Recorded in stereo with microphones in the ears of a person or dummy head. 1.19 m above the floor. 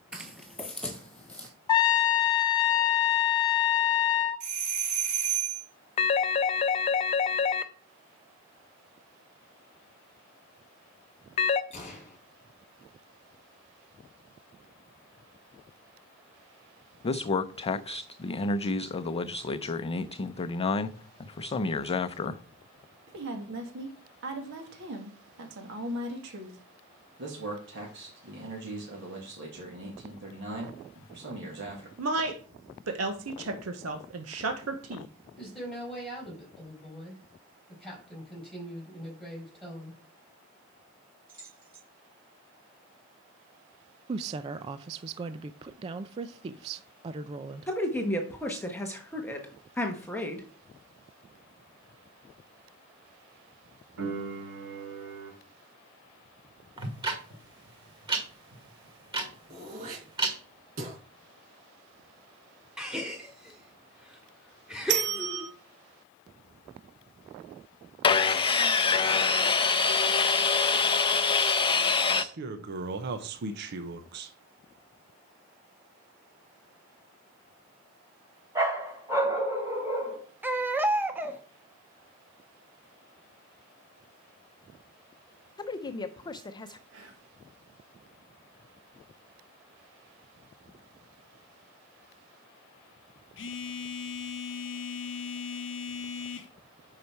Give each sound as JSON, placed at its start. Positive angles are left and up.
{"t": 0.1, "sound": "footsteps", "side_deg": -5, "distance_m": 1.2}
{"t": 1.7, "sound": "a trumpet", "side_deg": 25, "distance_m": 1.1}
{"t": 4.4, "sound": "a doorbell", "side_deg": -35, "distance_m": 1.3}
{"t": 6.0, "sound": "a phone ringing", "side_deg": 40, "distance_m": 0.7}
{"t": 11.7, "sound": "a gunshot", "side_deg": 40, "distance_m": 3.5}
{"t": 17.0, "sound": "a man speaking", "side_deg": 30, "distance_m": 0.6}
{"t": 23.1, "sound": "a woman speaking", "side_deg": -65, "distance_m": 2.0}
{"t": 27.2, "sound": "a man speaking", "side_deg": -60, "distance_m": 2.0}
{"t": 32.0, "sound": "a woman speaking", "side_deg": -70, "distance_m": 1.0}
{"t": 35.4, "sound": "a woman speaking", "side_deg": 5, "distance_m": 5.0}
{"t": 41.3, "sound": "keys jangling", "side_deg": -20, "distance_m": 6.5}
{"t": 44.1, "sound": "a woman speaking", "side_deg": -30, "distance_m": 0.5}
{"t": 47.7, "sound": "a woman speaking", "side_deg": 10, "distance_m": 1.3}
{"t": 54.0, "sound": "a piano", "side_deg": -80, "distance_m": 4.5}
{"t": 56.8, "sound": "ticking", "side_deg": -30, "distance_m": 1.9}
{"t": 59.5, "sound": "throat clearing", "side_deg": -45, "distance_m": 3.5}
{"t": 62.8, "sound": "a gasp", "side_deg": -5, "distance_m": 1.7}
{"t": 64.9, "sound": "a bell", "side_deg": -75, "distance_m": 2.5}
{"t": 68.0, "sound": "sawing", "side_deg": 25, "distance_m": 0.5}
{"t": 72.3, "sound": "a man speaking", "side_deg": -55, "distance_m": 0.8}
{"t": 78.5, "sound": "a dog barking", "side_deg": -20, "distance_m": 1.9}
{"t": 80.4, "sound": "a baby crying", "side_deg": -10, "distance_m": 0.8}
{"t": 85.6, "sound": "a woman speaking", "side_deg": 20, "distance_m": 0.7}
{"t": 86.9, "sound": "whispering", "side_deg": -65, "distance_m": 2.0}
{"t": 93.4, "sound": "a phone buzzing", "side_deg": 60, "distance_m": 0.9}